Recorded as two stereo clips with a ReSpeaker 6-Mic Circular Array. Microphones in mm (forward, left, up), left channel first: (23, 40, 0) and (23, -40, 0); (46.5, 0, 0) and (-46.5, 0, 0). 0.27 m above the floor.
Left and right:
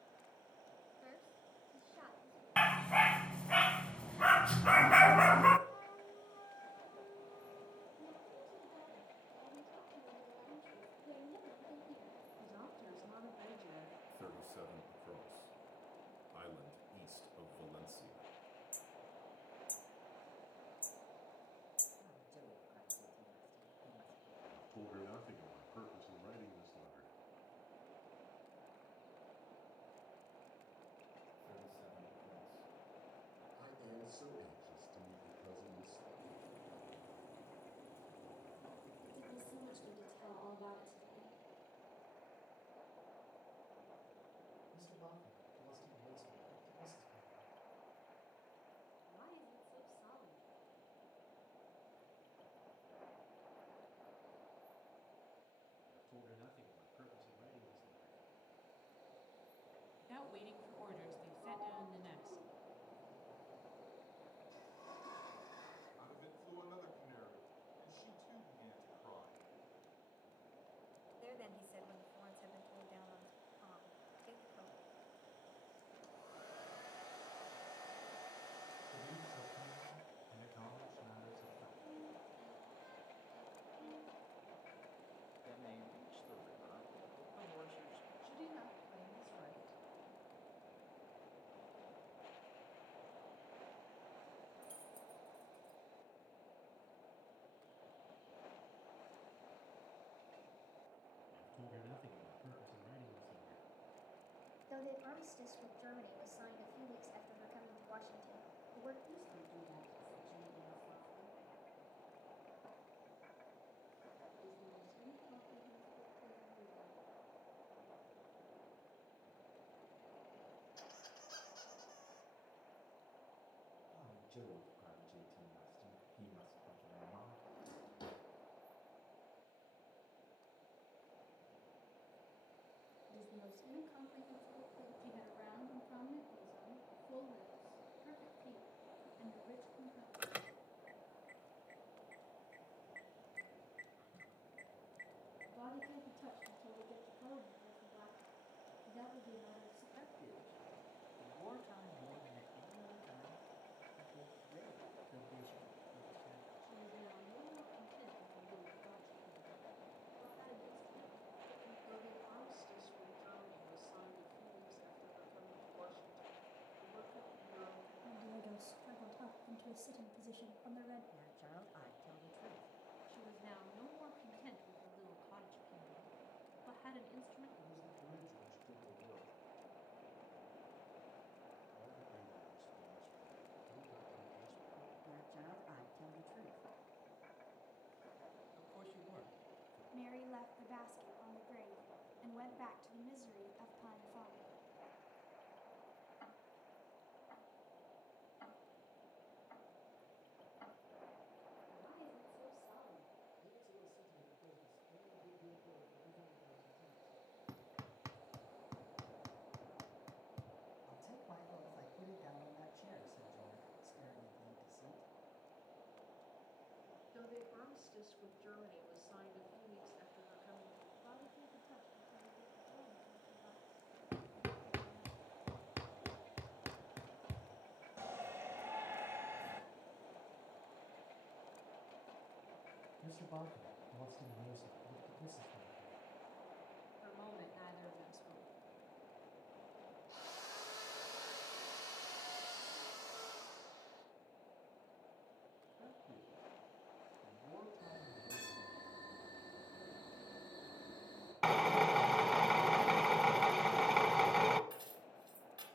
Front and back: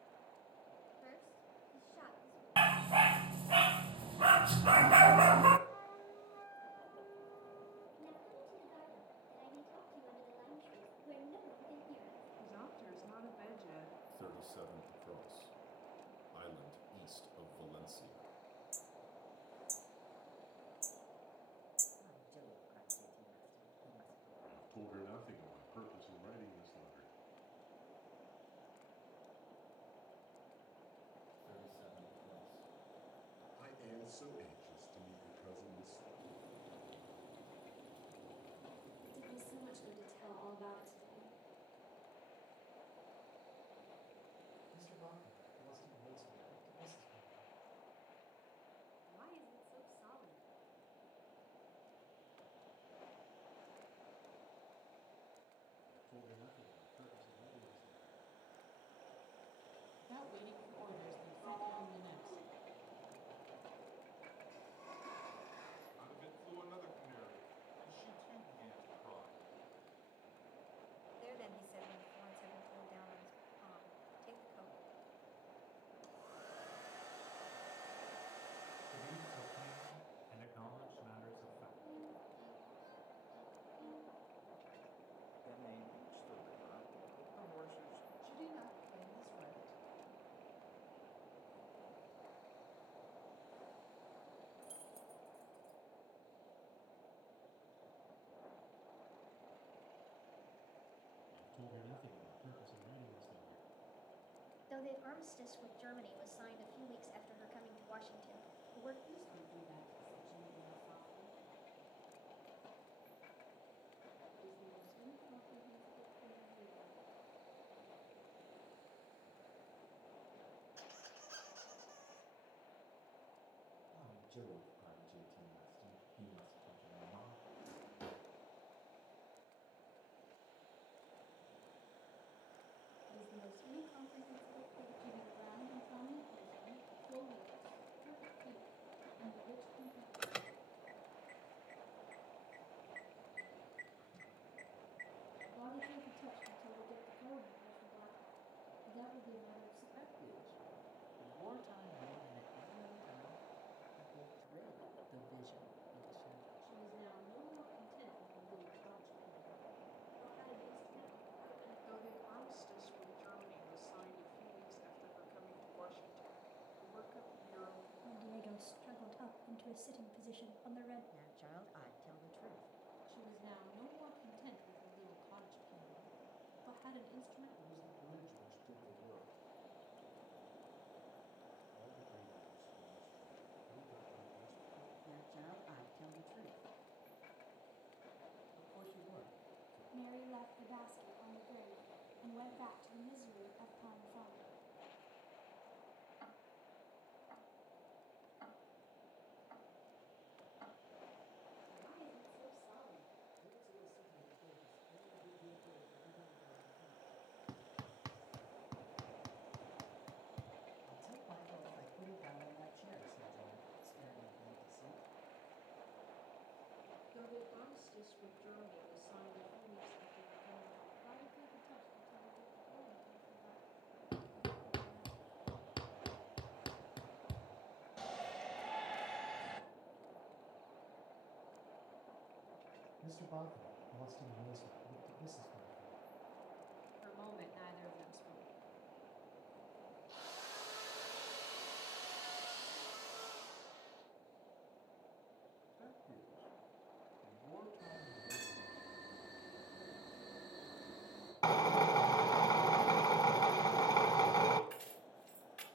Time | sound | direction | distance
1.0 | a woman speaking | 30° right | 1.5 m
2.6 | a dog barking | 165° left | 0.5 m
5.7 | a flute | 55° left | 0.8 m
8.0 | a woman speaking | 115° left | 6.5 m
12.4 | a woman speaking | 100° right | 3 m
14.1 | a man speaking | 145° right | 2.5 m
18.7 | hammering | 140° left | 0.8 m
22.0 | a man speaking | 125° right | 2 m
24.4 | a man speaking | 65° left | 1.7 m
31.4 | a man speaking | 130° left | 4.5 m
33.5 | a man speaking | 85° right | 3 m
36.2 | frying | 150° left | 1.3 m
39.0 | a woman speaking | 85° left | 6.5 m
44.7 | a man speaking | 100° left | 7 m
49.1 | a woman speaking | 110° left | 2.5 m
55.9 | a man speaking | 175° right | 2.5 m
60.0 | a woman speaking | straight behind | 2.5 m
61.4 | a sliding door | 70° right | 1.9 m
64.5 | a sliding door | 60° left | 3 m
66.0 | a man speaking | 70° left | 2.5 m
71.2 | a woman speaking | 120° right | 1.4 m
76.0 | a hair dryer | 125° left | 2.0 m
78.9 | a man speaking | 65° left | 2.5 m
81.8 | a violin | straight behind | 1.8 m
85.4 | a man speaking | 15° left | 1.1 m
88.2 | a woman speaking | 165° right | 1.8 m
94.6 | keys jangling | 95° right | 2 m
101.3 | a man speaking | 155° right | 6 m
104.7 | a woman speaking | 80° right | 1.8 m
109.0 | a woman speaking | 80° left | 4.5 m
114.4 | a woman speaking | 140° left | 5.5 m
120.8 | a squeak | 120° left | 2.5 m
123.9 | a man speaking | 165° left | 5.5 m
127.5 | a drawer | 75° left | 4.5 m
133.1 | a woman speaking | 125° right | 1.5 m
135.0 | a woman speaking | 150° left | 5.5 m
140.1 | an alarm | 65° right | 0.8 m
145.5 | a woman speaking | 160° right | 4.5 m
149.9 | a man speaking | 145° left | 1.6 m
156.6 | a woman speaking | 125° left | 7.5 m
161.9 | a woman speaking | 85° right | 2.5 m
168.0 | a woman speaking | 100° right | 2.0 m
171.1 | a woman speaking | 75° left | 1.0 m
173.1 | a woman speaking | 160° left | 1.7 m
177.6 | a man speaking | 140° left | 5.5 m
181.8 | a man speaking | 175° left | 1.2 m
185.1 | a woman speaking | 135° right | 2 m
188.6 | a man speaking | 10° left | 1.6 m
189.9 | a woman speaking | 175° left | 2.5 m
196.2 | ticking | 140° left | 1.2 m
201.7 | a woman speaking | 130° left | 5 m
203.4 | a man speaking | 120° left | 7.5 m
207.5 | hammering | 135° right | 0.6 m
210.9 | a man speaking | 55° left | 2.5 m
217.1 | a woman speaking | 170° right | 3 m
221.0 | a woman speaking | 50° left | 1.4 m
224.1 | hammering | 30° right | 1.1 m
228.0 | a shout | 80° right | 1.6 m
233.0 | a man speaking | 150° left | 1.3 m
237.0 | a woman speaking | 60° left | 1.9 m
240.1 | a drill | 130° left | 6.5 m
245.8 | a man speaking | 65° right | 2.5 m
247.8 | a bell | 90° left | 4.5 m
251.4 | a drill | straight ahead | 0.8 m
254.7 | keys jangling | 80° right | 3 m